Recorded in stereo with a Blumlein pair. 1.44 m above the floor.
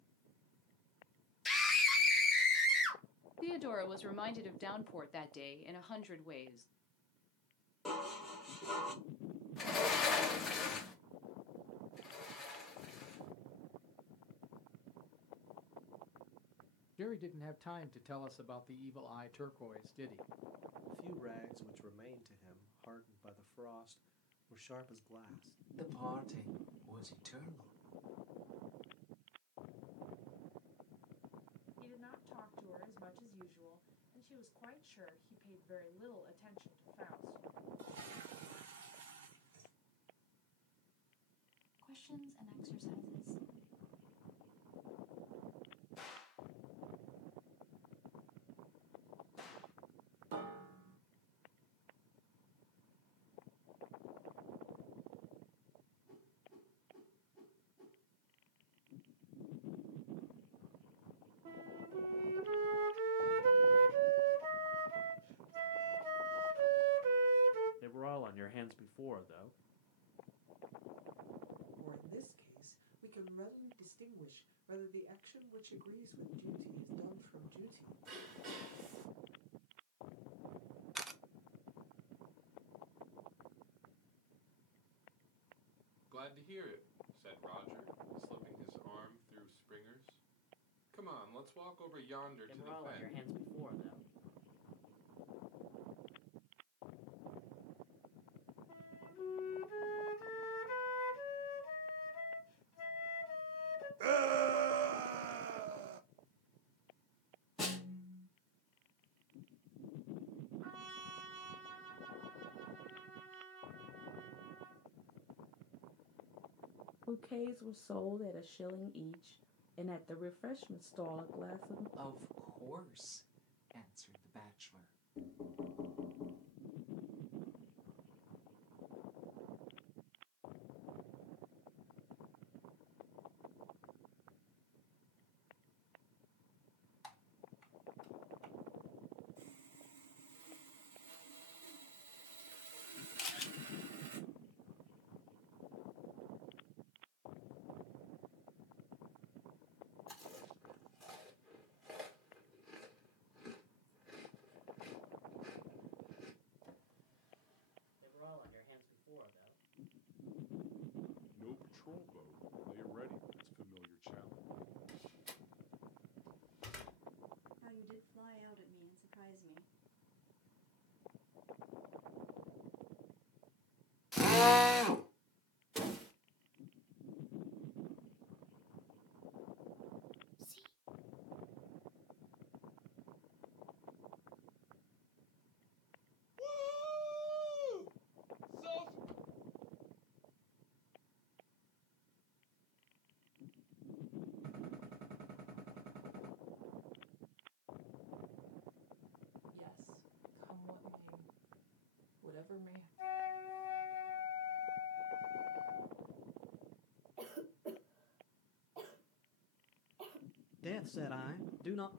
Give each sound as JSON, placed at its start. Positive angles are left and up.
{"t": 1.4, "sound": "a scream", "azimuth_deg": 10, "distance_m": 1.0}
{"t": 3.4, "sound": "a woman speaking", "azimuth_deg": 20, "distance_m": 1.0}
{"t": 7.8, "sound": "dishes clattering", "azimuth_deg": 0, "distance_m": 1.1}
{"t": 9.6, "sound": "a sliding door", "azimuth_deg": 20, "distance_m": 0.9}
{"t": 11.9, "sound": "a sliding door", "azimuth_deg": 15, "distance_m": 1.4}
{"t": 17.0, "sound": "a man speaking", "azimuth_deg": 15, "distance_m": 0.6}
{"t": 20.9, "sound": "a man speaking", "azimuth_deg": 5, "distance_m": 0.8}
{"t": 25.8, "sound": "a woman speaking", "azimuth_deg": -5, "distance_m": 2.0}
{"t": 31.8, "sound": "a woman speaking", "azimuth_deg": 20, "distance_m": 1.8}
{"t": 37.8, "sound": "a toilet flushing", "azimuth_deg": -60, "distance_m": 1.0}
{"t": 41.8, "sound": "a woman speaking", "azimuth_deg": 10, "distance_m": 2.5}
{"t": 46.0, "sound": "a gunshot", "azimuth_deg": 20, "distance_m": 0.8}
{"t": 50.3, "sound": "a piano", "azimuth_deg": -50, "distance_m": 1.0}
{"t": 56.1, "sound": "a whoosh", "azimuth_deg": 10, "distance_m": 2.5}
{"t": 61.5, "sound": "a flute", "azimuth_deg": -50, "distance_m": 0.9}
{"t": 67.8, "sound": "a man speaking", "azimuth_deg": 45, "distance_m": 0.5}
{"t": 71.8, "sound": "a woman speaking", "azimuth_deg": -65, "distance_m": 0.9}
{"t": 78.0, "sound": "throat clearing", "azimuth_deg": -30, "distance_m": 2.5}
{"t": 81.0, "sound": "a camera shutter", "azimuth_deg": -10, "distance_m": 0.5}
{"t": 86.1, "sound": "a man speaking", "azimuth_deg": -30, "distance_m": 2.0}
{"t": 92.5, "sound": "a man speaking", "azimuth_deg": 20, "distance_m": 1.3}
{"t": 98.7, "sound": "a flute", "azimuth_deg": 35, "distance_m": 1.3}
{"t": 104.0, "sound": "a shout", "azimuth_deg": -50, "distance_m": 0.7}
{"t": 107.6, "sound": "a snare drum", "azimuth_deg": 10, "distance_m": 2.0}
{"t": 110.6, "sound": "a trumpet", "azimuth_deg": -35, "distance_m": 2.5}
{"t": 117.1, "sound": "a woman speaking", "azimuth_deg": 10, "distance_m": 0.6}
{"t": 122.0, "sound": "a woman speaking", "azimuth_deg": -10, "distance_m": 1.2}
{"t": 125.2, "sound": "knocking", "azimuth_deg": 20, "distance_m": 1.9}
{"t": 137.0, "sound": "typing on a keyboard", "azimuth_deg": 5, "distance_m": 2.0}
{"t": 139.4, "sound": "sawing", "azimuth_deg": -60, "distance_m": 1.0}
{"t": 143.2, "sound": "a camera shutter", "azimuth_deg": 20, "distance_m": 1.2}
{"t": 150.1, "sound": "chewing", "azimuth_deg": 0, "distance_m": 2.0}
{"t": 156.6, "sound": "a drawer", "azimuth_deg": -5, "distance_m": 2.5}
{"t": 158.0, "sound": "a man speaking", "azimuth_deg": -70, "distance_m": 1.1}
{"t": 161.3, "sound": "a man speaking", "azimuth_deg": 25, "distance_m": 0.8}
{"t": 164.9, "sound": "a door slam", "azimuth_deg": 5, "distance_m": 2.0}
{"t": 167.6, "sound": "a woman speaking", "azimuth_deg": -55, "distance_m": 1.5}
{"t": 174.1, "sound": "a drill", "azimuth_deg": 0, "distance_m": 1.1}
{"t": 175.8, "sound": "a door slam", "azimuth_deg": -10, "distance_m": 1.4}
{"t": 180.4, "sound": "whispering", "azimuth_deg": -10, "distance_m": 2.0}
{"t": 186.4, "sound": "a shout", "azimuth_deg": 20, "distance_m": 0.8}
{"t": 189.1, "sound": "a cupboard door", "azimuth_deg": 15, "distance_m": 1.8}
{"t": 194.4, "sound": "a gunshot", "azimuth_deg": -40, "distance_m": 2.0}
{"t": 199.5, "sound": "a woman speaking", "azimuth_deg": -65, "distance_m": 1.1}
{"t": 203.0, "sound": "a flute", "azimuth_deg": 55, "distance_m": 1.1}
{"t": 207.2, "sound": "a cough", "azimuth_deg": -25, "distance_m": 1.8}
{"t": 210.6, "sound": "a man speaking", "azimuth_deg": 15, "distance_m": 0.5}